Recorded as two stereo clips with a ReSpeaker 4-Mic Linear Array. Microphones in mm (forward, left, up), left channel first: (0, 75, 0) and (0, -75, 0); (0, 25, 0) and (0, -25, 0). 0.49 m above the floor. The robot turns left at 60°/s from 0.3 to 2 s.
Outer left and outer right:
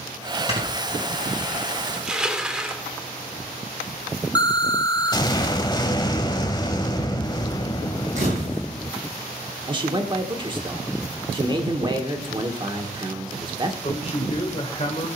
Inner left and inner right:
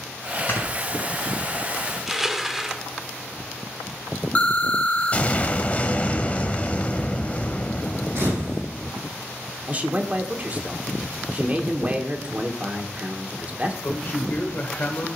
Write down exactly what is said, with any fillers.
As she went by a butcher's stall, she made him weigh her twenty-five pounds of his best boots. Did you hear the hammer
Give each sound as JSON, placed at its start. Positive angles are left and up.
{"t": 0.5, "sound": "snoring", "side_deg": 40, "distance_m": 4.0}
{"t": 1.9, "sound": "crushing", "side_deg": -10, "distance_m": 0.8}
{"t": 4.3, "sound": "an explosion", "side_deg": 30, "distance_m": 1.1}
{"t": 8.2, "sound": "a camera shutter", "side_deg": -50, "distance_m": 5.5}
{"t": 9.7, "sound": "a man speaking", "side_deg": -30, "distance_m": 1.3}
{"t": 13.8, "sound": "a man speaking", "side_deg": 45, "distance_m": 2.0}